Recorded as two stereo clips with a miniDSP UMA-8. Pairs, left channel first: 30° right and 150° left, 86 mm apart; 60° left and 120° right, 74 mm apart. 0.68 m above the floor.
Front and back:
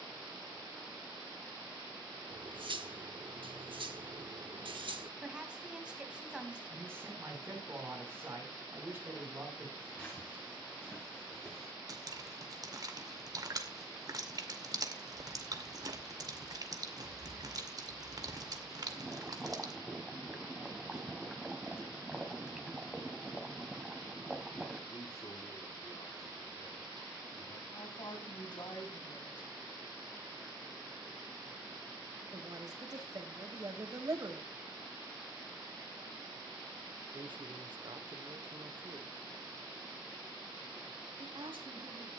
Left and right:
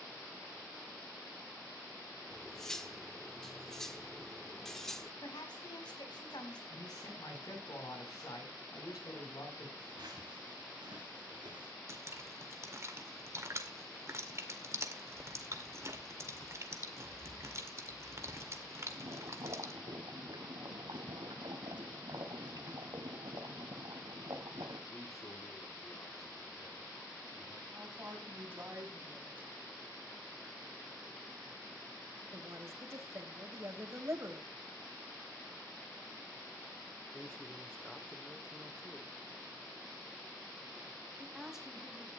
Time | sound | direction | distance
2.3 | cutlery clinking | 145° left | 1.1 m
5.2 | a woman speaking | 70° left | 4 m
6.7 | a man speaking | 90° left | 7 m
9.8 | footsteps | 95° right | 6 m
11.9 | dripping | 170° right | 2 m
18.9 | boiling | 130° right | 2 m
24.9 | a man speaking | 10° left | 6 m
27.7 | a woman speaking | 60° right | 5 m
32.3 | a woman speaking | 170° right | 3.5 m
37.1 | a man speaking | 135° left | 2 m
41.2 | a woman speaking | 155° left | 4 m